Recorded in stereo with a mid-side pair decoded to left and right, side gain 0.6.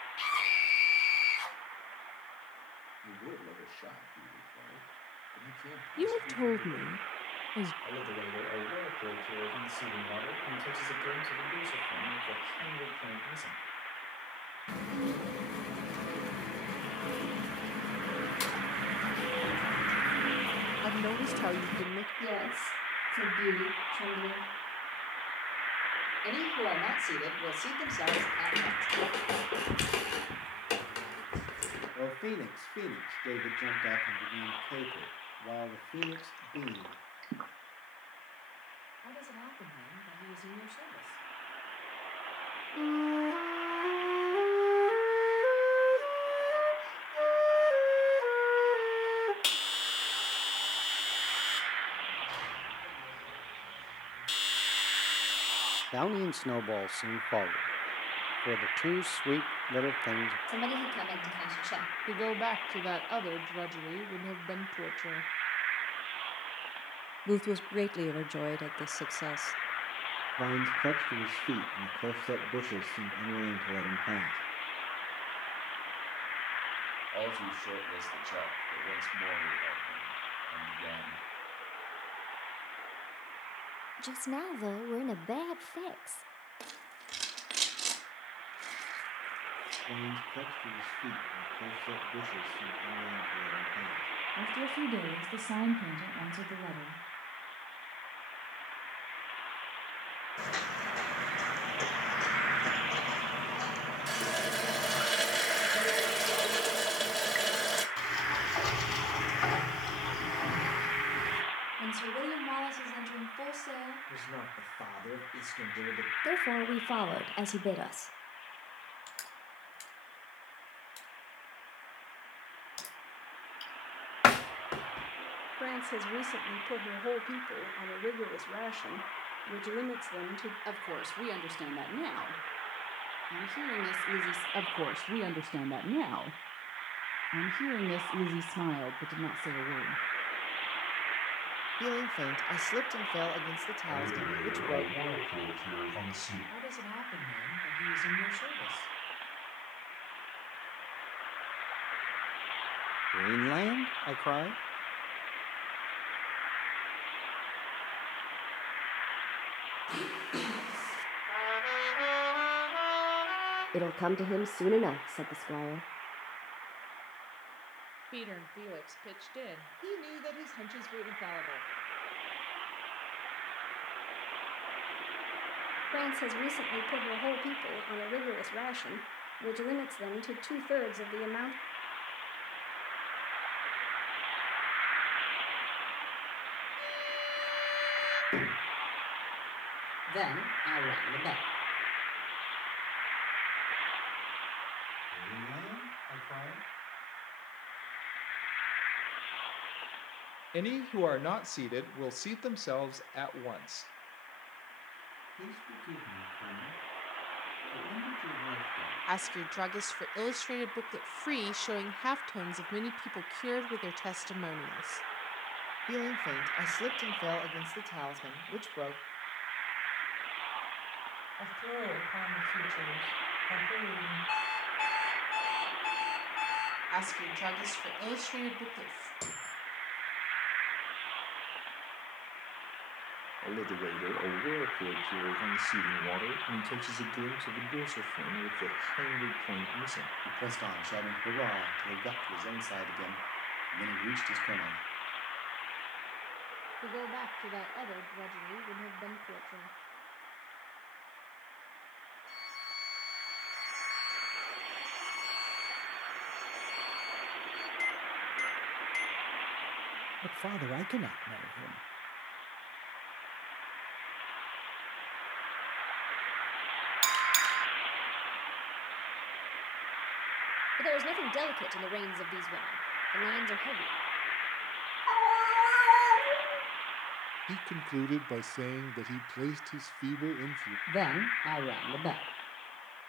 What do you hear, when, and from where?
0.2 s a scream: 70° left, 5.5 m
3.0 s a man speaking: 35° left, 4.5 m
6.0 s a woman speaking: 30° left, 0.5 m
7.8 s a man speaking: 40° left, 6 m
14.7 s dishes clattering: 70° left, 4.5 m
20.8 s a woman speaking: 55° left, 0.7 m
22.2 s a woman speaking: 70° left, 4.5 m
26.2 s a woman speaking: 35° left, 5.5 m
27.9 s a squeak: 65° left, 2.5 m
31.9 s a man speaking: 60° left, 2.5 m
36.0 s a gasp: 60° right, 1.6 m
39.0 s a woman speaking: 55° left, 6 m
42.8 s a flute: 10° left, 0.9 m
49.4 s a bell: 35° left, 5 m
55.9 s a man speaking: 25° left, 0.5 m
60.5 s a woman speaking: 30° left, 5 m
62.1 s a woman speaking: 5° right, 1.2 m
67.3 s a woman speaking: 20° left, 0.7 m
70.4 s a man speaking: 30° right, 1.4 m
77.1 s a man speaking: 55° right, 3 m
84.0 s a woman speaking: 20° left, 0.8 m
86.6 s a rattle: 40° right, 3 m
89.9 s a man speaking: 60° right, 2.0 m
94.4 s a woman speaking: 55° right, 2.5 m
100.4 s footsteps: 60° left, 5 m
104.1 s a running tap: 15° right, 1.7 m
108.0 s a sliding door: 40° left, 7 m
111.8 s a woman speaking: 40° left, 6.5 m
114.1 s a man speaking: 65° left, 2.5 m
116.2 s a woman speaking: 45° left, 1.4 m
119.1 s crushing: 65° left, 4 m
124.2 s a door slam: 60° left, 2.5 m
125.6 s a woman speaking: 15° left, 2.5 m
130.7 s a woman speaking: 35° right, 2.5 m
134.5 s a woman speaking: 45° right, 1.0 m
141.8 s a man speaking: 30° left, 1.0 m
143.9 s a man speaking: 40° left, 7 m
146.5 s a woman speaking: 35° left, 5 m
153.1 s a man speaking: 60° left, 0.5 m
159.9 s throat clearing: 10° left, 1.5 m
161.3 s a trumpet: 30° left, 5.5 m
163.7 s a woman speaking: 5° left, 0.9 m
168.1 s a woman speaking: 10° right, 1.7 m
169.8 s a woman speaking: 55° right, 1.7 m
175.9 s a woman speaking: 60° left, 1.5 m
186.8 s a violin: 60° left, 2 m
188.3 s a cupboard door: 70° left, 1.8 m
190.1 s a man speaking: 40° left, 4.5 m
195.1 s a man speaking: 45° left, 7 m
200.5 s a woman speaking: 65° left, 1.1 m
205.4 s a man speaking: 70° left, 4 m
209.1 s a woman speaking: 10° left, 0.7 m
215.9 s a man speaking: 15° left, 1.8 m
221.4 s a woman speaking: 35° left, 5.5 m
224.3 s an alarm clock: 70° left, 6 m
226.9 s a woman speaking: 50° right, 3 m
229.2 s a dropped coin: 20° left, 3.5 m
233.4 s a man speaking: 5° left, 2 m
240.2 s a man speaking: 65° right, 2.5 m
246.8 s a woman speaking: 50° right, 1.5 m
252.3 s a violin: 60° left, 5.5 m
257.8 s a microwave: 25° left, 2 m
260.2 s a man speaking: 60° right, 0.5 m
267.0 s a bell: 65° right, 0.6 m
270.8 s a woman speaking: 25° left, 1.3 m
275.1 s a scream: 35° left, 6 m
277.5 s a man speaking: 45° right, 0.6 m
280.9 s a man speaking: 25° left, 1.5 m